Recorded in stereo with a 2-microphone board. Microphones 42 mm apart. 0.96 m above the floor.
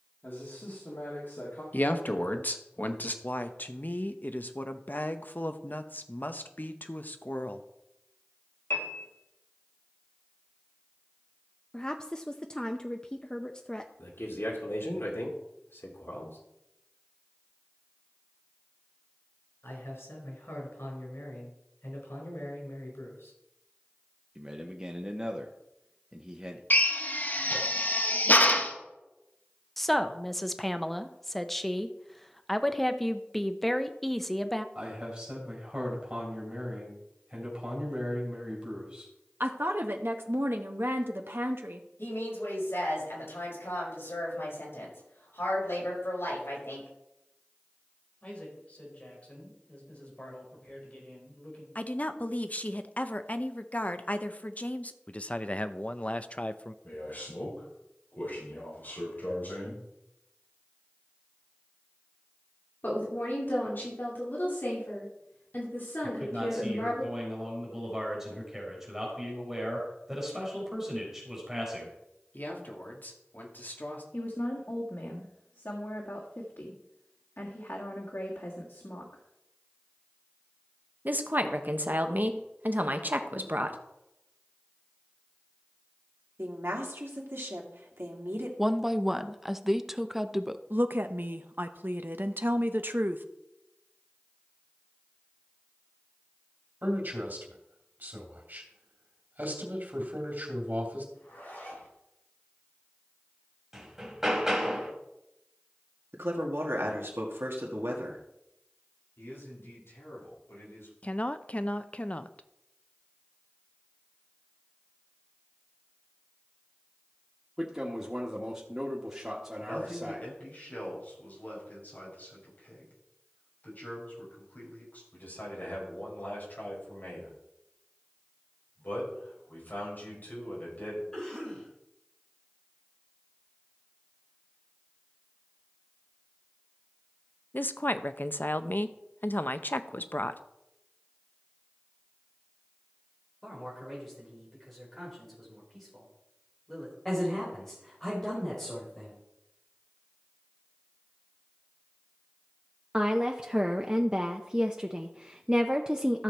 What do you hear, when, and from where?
0.2 s a man speaking: 65° left (ahead or behind), 3 m
1.7 s a man speaking: 50° left (ahead or behind), 1.0 m
3.2 s a woman speaking: 45° left (ahead or behind), 0.7 m
8.7 s a piano: 75° left (ahead or behind), 3.5 m
11.7 s a woman speaking: 25° left (ahead or behind), 0.5 m
14.0 s a man speaking: 80° left, 2 m
19.6 s a man speaking: 85° left, 5 m
24.4 s a man speaking: 15° right (ahead or behind), 0.9 m
26.7 s a drill: 45° left (ahead or behind), 1.0 m
29.8 s a woman speaking: 5° left (ahead or behind), 0.8 m
34.8 s a man speaking: 25° right (ahead or behind), 5 m
39.4 s a woman speaking: 60° right (ahead or behind), 0.9 m
42.0 s a woman speaking: 70° left (ahead or behind), 5.5 m
48.2 s a man speaking: 30° left (ahead or behind), 4.5 m
51.8 s a woman speaking: 40° left (ahead or behind), 0.7 m
55.1 s a man speaking: 30° left (ahead or behind), 0.5 m
56.8 s a man speaking: 45° left (ahead or behind), 5 m
62.8 s a woman speaking: 50° left (ahead or behind), 2.5 m
66.0 s a man speaking: 10° right (ahead or behind), 4 m
72.3 s a man speaking: 45° left (ahead or behind), 2.5 m
74.1 s a woman speaking: 70° left (ahead or behind), 1.7 m
81.0 s a woman speaking: 45° right (ahead or behind), 1.1 m
86.4 s a woman speaking: 75° right (ahead or behind), 2.5 m
88.6 s a woman speaking: 10° right (ahead or behind), 0.6 m
90.7 s a woman speaking: 55° right (ahead or behind), 0.8 m
96.8 s a man speaking: 45° right (ahead or behind), 3 m
101.1 s a zipper: 45° left (ahead or behind), 5.5 m
103.7 s hammering: 15° right (ahead or behind), 3 m
106.1 s a man speaking: 70° right (ahead or behind), 1.7 m
109.2 s a man speaking: 70° left (ahead or behind), 6.5 m
111.0 s a woman speaking: 35° left (ahead or behind), 0.6 m
117.6 s a man speaking: 20° right (ahead or behind), 1.4 m
119.6 s a man speaking: 40° left (ahead or behind), 6 m
125.1 s a man speaking: 45° left (ahead or behind), 6 m
131.1 s a cough: 15° left (ahead or behind), 5 m
137.5 s a woman speaking: 55° left (ahead or behind), 0.6 m
143.4 s a man speaking: centre (ahead or behind), 4.5 m
147.1 s a man speaking: 10° left (ahead or behind), 3.5 m
152.9 s a woman speaking: 20° right (ahead or behind), 0.7 m